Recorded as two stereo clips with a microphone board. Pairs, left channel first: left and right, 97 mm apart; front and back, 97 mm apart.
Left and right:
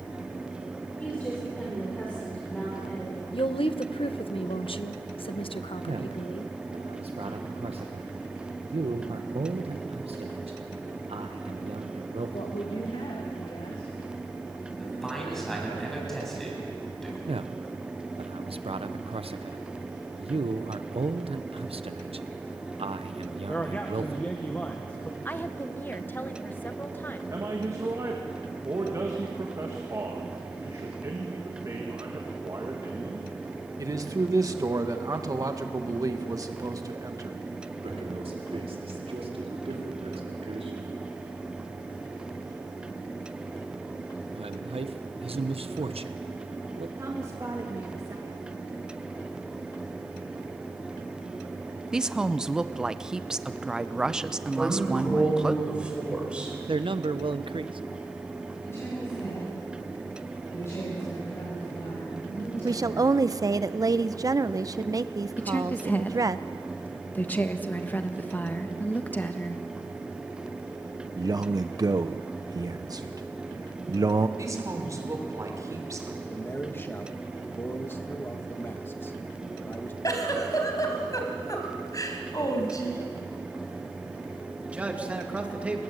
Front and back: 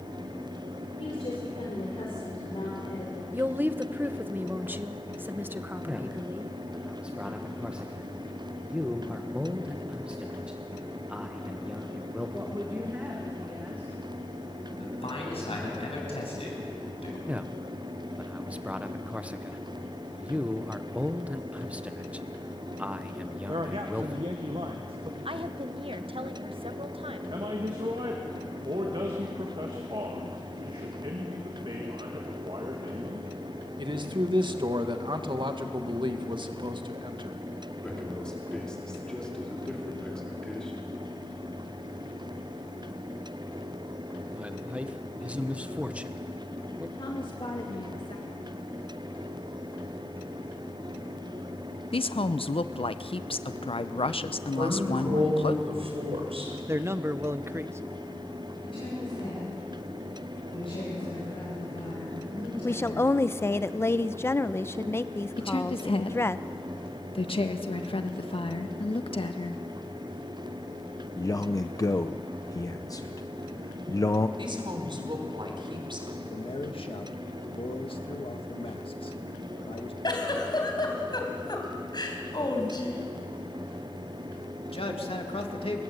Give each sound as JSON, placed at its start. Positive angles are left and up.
{"t": 1.0, "sound": "a woman speaking", "azimuth_deg": 10, "distance_m": 4.5}
{"t": 3.3, "sound": "a woman speaking", "azimuth_deg": 110, "distance_m": 1.2}
{"t": 5.9, "sound": "a man speaking", "azimuth_deg": -100, "distance_m": 1.3}
{"t": 12.3, "sound": "a woman speaking", "azimuth_deg": 115, "distance_m": 2.5}
{"t": 14.8, "sound": "a man speaking", "azimuth_deg": 0, "distance_m": 9.0}
{"t": 17.3, "sound": "a man speaking", "azimuth_deg": -105, "distance_m": 1.0}
{"t": 23.5, "sound": "a man speaking", "azimuth_deg": 160, "distance_m": 1.7}
{"t": 25.2, "sound": "a woman speaking", "azimuth_deg": 160, "distance_m": 1.4}
{"t": 27.3, "sound": "a man speaking", "azimuth_deg": -145, "distance_m": 2.0}
{"t": 33.8, "sound": "a man speaking", "azimuth_deg": -145, "distance_m": 1.8}
{"t": 37.8, "sound": "a man speaking", "azimuth_deg": -80, "distance_m": 5.0}
{"t": 44.3, "sound": "a man speaking", "azimuth_deg": -105, "distance_m": 1.3}
{"t": 47.0, "sound": "a woman speaking", "azimuth_deg": -35, "distance_m": 2.0}
{"t": 51.9, "sound": "a woman speaking", "azimuth_deg": -10, "distance_m": 0.9}
{"t": 54.5, "sound": "a woman speaking", "azimuth_deg": -170, "distance_m": 6.0}
{"t": 56.7, "sound": "a man speaking", "azimuth_deg": -115, "distance_m": 0.9}
{"t": 58.6, "sound": "a woman speaking", "azimuth_deg": 25, "distance_m": 8.5}
{"t": 62.6, "sound": "a woman speaking", "azimuth_deg": -55, "distance_m": 0.7}
{"t": 65.4, "sound": "a woman speaking", "azimuth_deg": 15, "distance_m": 1.5}
{"t": 71.2, "sound": "a man speaking", "azimuth_deg": -45, "distance_m": 0.7}
{"t": 74.4, "sound": "a woman speaking", "azimuth_deg": -145, "distance_m": 4.0}
{"t": 76.2, "sound": "a man speaking", "azimuth_deg": 20, "distance_m": 1.7}
{"t": 80.0, "sound": "a giggle", "azimuth_deg": 40, "distance_m": 3.5}
{"t": 84.7, "sound": "a man speaking", "azimuth_deg": -15, "distance_m": 2.5}